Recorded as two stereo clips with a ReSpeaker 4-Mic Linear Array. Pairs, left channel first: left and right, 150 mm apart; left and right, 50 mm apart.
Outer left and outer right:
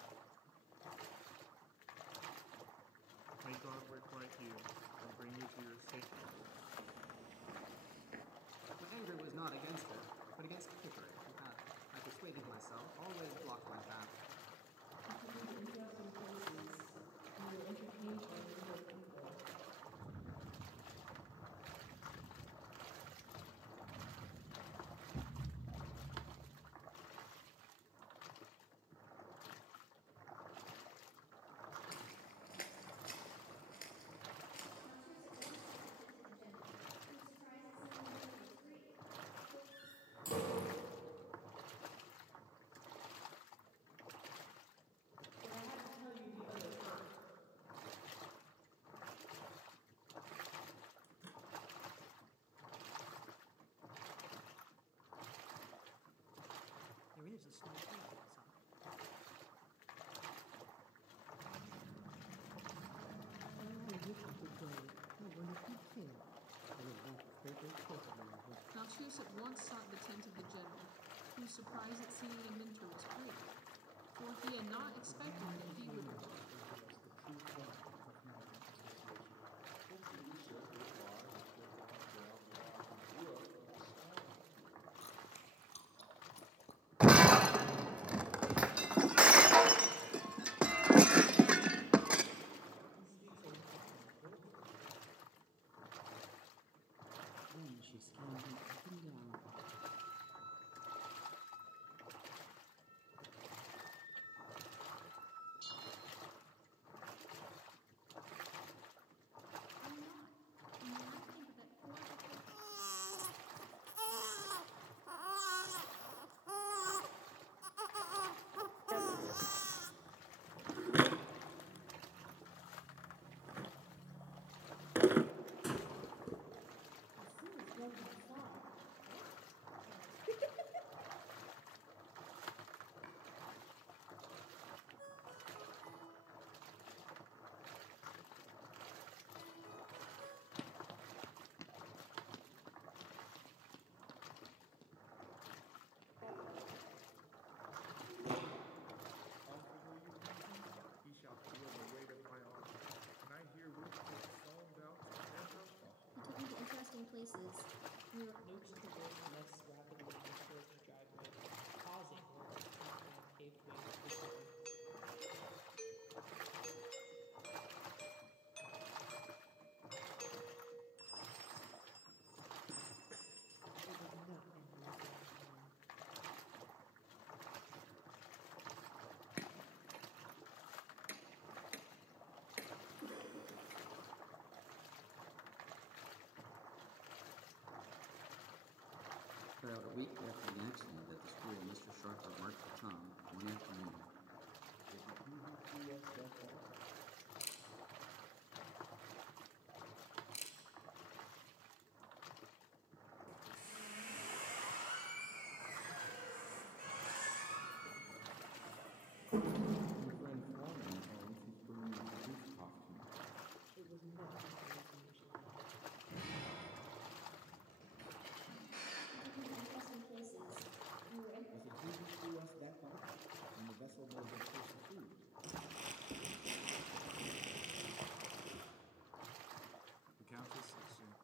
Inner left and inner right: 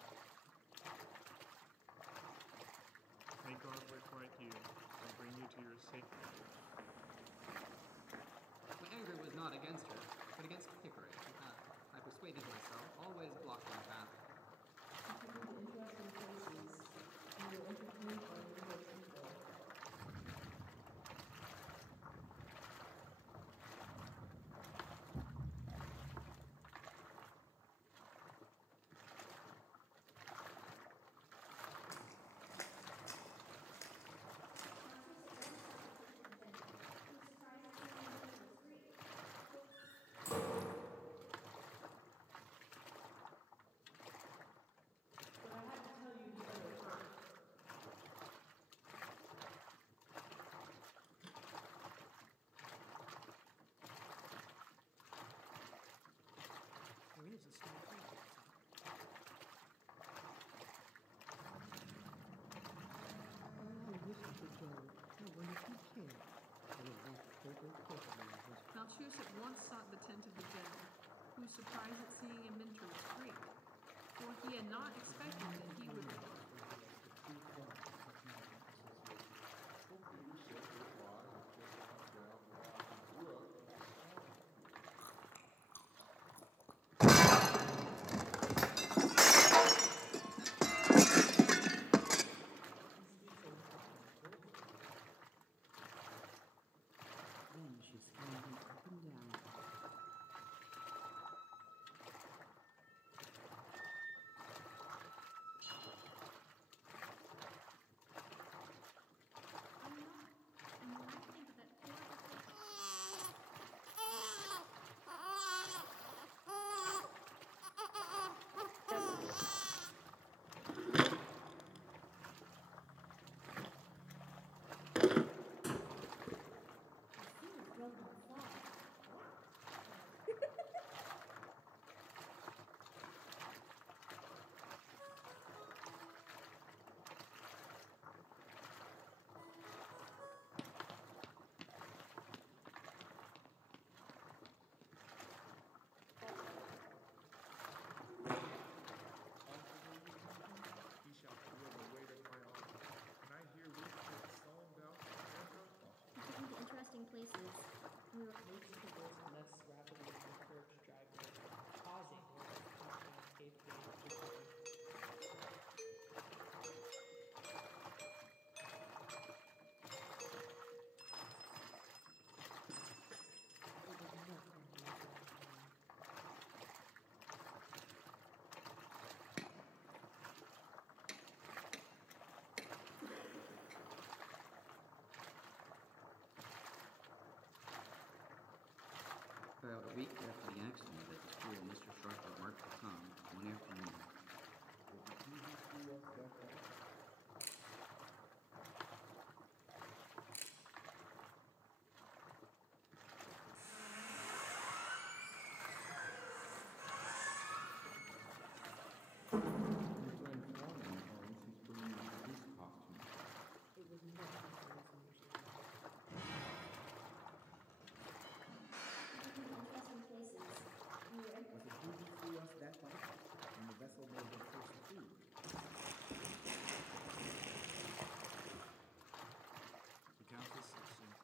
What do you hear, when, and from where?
3.4 s a man speaking: 15° right (ahead or behind), 1.1 m
6.1 s footsteps: 25° right (ahead or behind), 2.5 m; by 8.2 s 80° right, 1.7 m
8.8 s a man speaking: 20° right (ahead or behind), 1.6 m
15.1 s a woman speaking: 70° left (ahead or behind), 4 m
19.9 s a rattle: 40° right (ahead or behind), 2.5 m
25.1 s a thud: 30° left (ahead or behind), 0.9 m
31.9 s footsteps: 85° left, 2.5 m; by 35.8 s 75° left (ahead or behind), 6.5 m
34.8 s a woman speaking: 70° left (ahead or behind), 8.5 m
39.7 s a door slam: 75° left (ahead or behind), 4 m
45.4 s a woman speaking: 30° left (ahead or behind), 7 m
51.0 s a microwave: 15° right (ahead or behind), 1.2 m
57.1 s a man speaking: 5° right (ahead or behind), 1.1 m
61.4 s a phone buzzing: 50° left (ahead or behind), 5.5 m
63.6 s a man speaking: 25° left (ahead or behind), 1.1 m
68.7 s a woman speaking: 35° right (ahead or behind), 1.5 m
75.1 s a man speaking: 35° left (ahead or behind), 4.5 m
79.9 s a man speaking: 30° left (ahead or behind), 5.5 m
85.0 s chewing: 50° left (ahead or behind), 1.5 m
87.0 s breaking glass: 10° right (ahead or behind), 0.7 m
92.8 s a man speaking: 60° right (ahead or behind), 7.5 m
97.5 s a woman speaking: 40° right (ahead or behind), 1.5 m
99.5 s a flute: 65° left (ahead or behind), 9 m
105.6 s a bell: 35° right (ahead or behind), 0.8 m
109.8 s a woman speaking: 30° right (ahead or behind), 1.6 m
112.5 s a baby crying: 20° right (ahead or behind), 0.6 m
118.9 s a drawer: 15° right (ahead or behind), 0.5 m
125.6 s breathing: centre (ahead or behind), 1.6 m
127.2 s a woman speaking: 30° right (ahead or behind), 4 m
130.3 s a giggle: 65° left (ahead or behind), 0.9 m
133.0 s chopping: 85° left, 4 m
135.0 s a ringtone: 80° right, 7.5 m
140.6 s running footsteps: centre (ahead or behind), 0.6 m; by 146.1 s 35° left (ahead or behind), 3.5 m
146.2 s a drawer: 50° right (ahead or behind), 3 m
149.5 s a man speaking: 15° left (ahead or behind), 2.5 m
156.2 s a woman speaking: 30° right (ahead or behind), 1.6 m
158.4 s a woman speaking: 45° left (ahead or behind), 3 m
164.1 s a doorbell: 5° left (ahead or behind), 1.6 m
171.0 s a bell: 15° right (ahead or behind), 1.7 m
173.9 s a woman speaking: 55° left (ahead or behind), 2.5 m
179.4 s chopping: 15° right (ahead or behind), 1.2 m
182.9 s a cough: 30° right (ahead or behind), 2 m
189.6 s a man speaking: 25° right (ahead or behind), 1.4 m
194.9 s a man speaking: 25° left (ahead or behind), 2.5 m
197.4 s a camera shutter: 55° left (ahead or behind), 1.6 m
203.3 s a squeak: 75° right (ahead or behind), 5.5 m
210.0 s a man speaking: 15° right (ahead or behind), 4 m
213.8 s a woman speaking: 50° right (ahead or behind), 3.5 m
216.1 s breaking glass: 80° left, 9 m
219.1 s a woman speaking: 45° right (ahead or behind), 4.5 m
221.5 s a man speaking: 50° right (ahead or behind), 2 m
225.4 s crumpling: 65° right (ahead or behind), 2.5 m
230.2 s a man speaking: centre (ahead or behind), 1.0 m